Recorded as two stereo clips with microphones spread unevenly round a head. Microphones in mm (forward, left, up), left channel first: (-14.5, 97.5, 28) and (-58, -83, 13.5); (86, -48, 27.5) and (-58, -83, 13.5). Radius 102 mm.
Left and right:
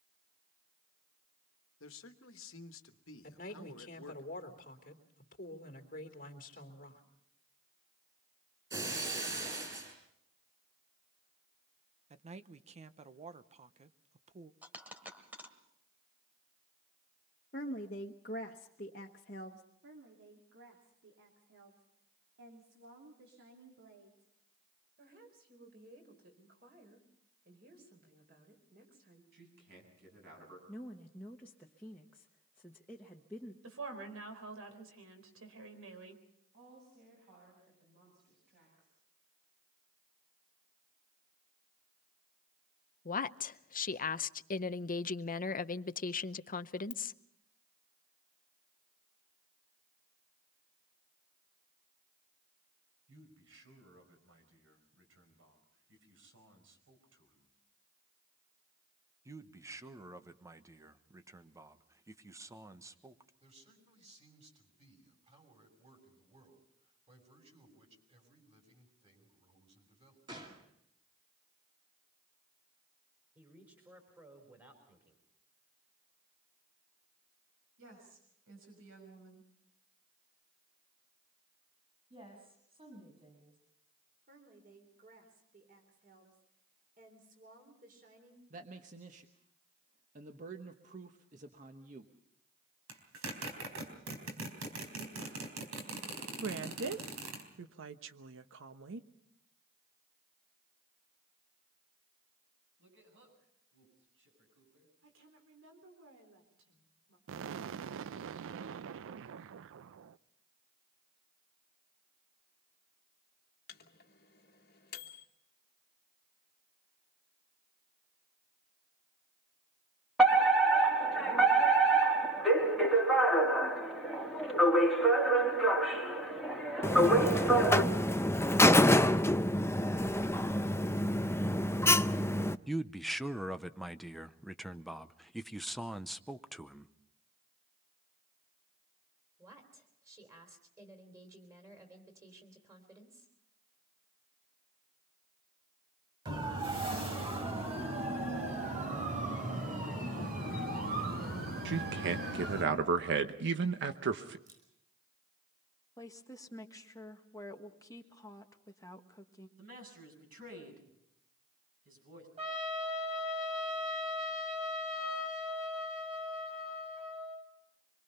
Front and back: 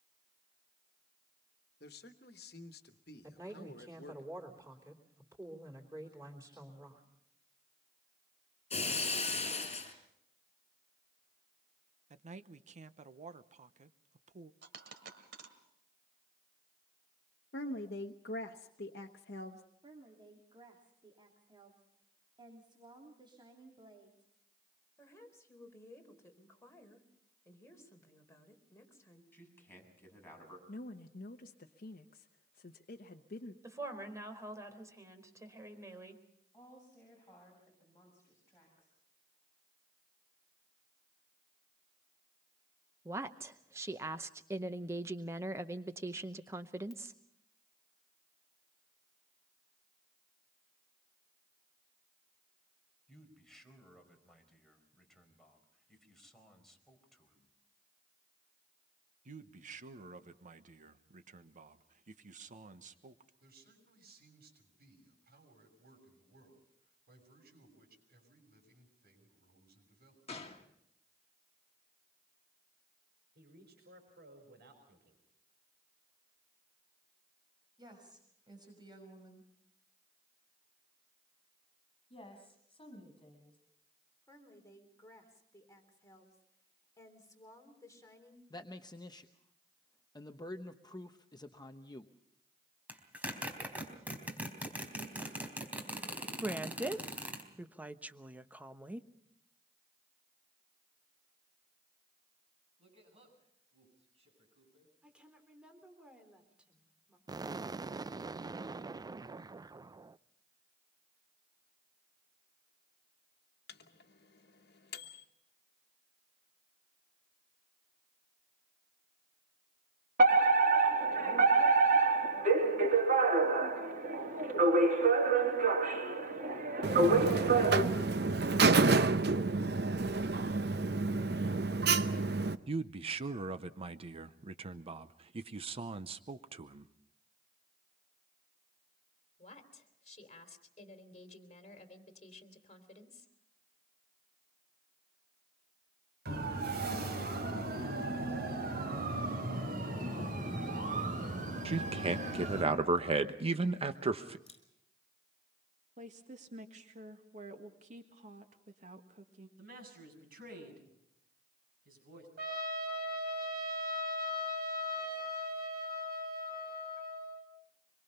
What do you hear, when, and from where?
1.8 s a man speaking: 50° left, 1.3 m
3.2 s a man speaking: 120° left, 3 m
8.7 s breaking glass: 30° right, 5 m
12.1 s a man speaking: 150° right, 0.9 m
14.6 s a dropped coin: 175° left, 2 m
17.5 s a woman speaking: 25° left, 1.0 m
19.8 s a woman speaking: 110° right, 3 m
25.0 s a woman speaking: 55° right, 4 m
29.3 s a man speaking: 60° right, 8 m
30.7 s a woman speaking: 10° right, 1.0 m
33.6 s a woman speaking: 95° right, 4 m
36.5 s a woman speaking: 60° right, 7.5 m
43.0 s a woman speaking: 120° left, 0.7 m
46.9 s a ringtone: 100° left, 0.6 m
53.1 s a man speaking: 75° right, 5 m
59.2 s a man speaking: 170° right, 1.3 m
63.4 s a man speaking: 160° right, 6.5 m
70.3 s a gunshot: 35° right, 2 m
73.3 s a man speaking: straight behind, 4.5 m
77.8 s a woman speaking: 105° right, 6 m
82.1 s a woman speaking: 40° right, 9.5 m
84.3 s a woman speaking: 55° right, 4 m
88.5 s a man speaking: 50° right, 1.0 m
92.9 s a zipper: 85° right, 4 m
96.4 s a woman speaking: 85° right, 1.1 m
102.8 s a man speaking: 120° right, 10 m
105.0 s a woman speaking: 85° right, 4 m
107.3 s an explosion: 100° right, 0.5 m
113.7 s a microwave: 30° left, 1.2 m
120.2 s a fire alarm: 170° left, 3.5 m
126.8 s a buzzer: 150° left, 0.5 m
132.7 s a man speaking: 170° left, 0.7 m
139.4 s a woman speaking: 30° right, 3 m
146.2 s a siren: 165° right, 5.5 m; by 152.7 s 130° right, 4.5 m
151.7 s a man speaking: 120° right, 1.0 m
154.5 s a camera shutter: 35° right, 5.5 m
156.0 s a woman speaking: 150° left, 1.8 m
159.6 s a man speaking: 145° right, 8 m
162.4 s a trumpet: 155° right, 8.5 m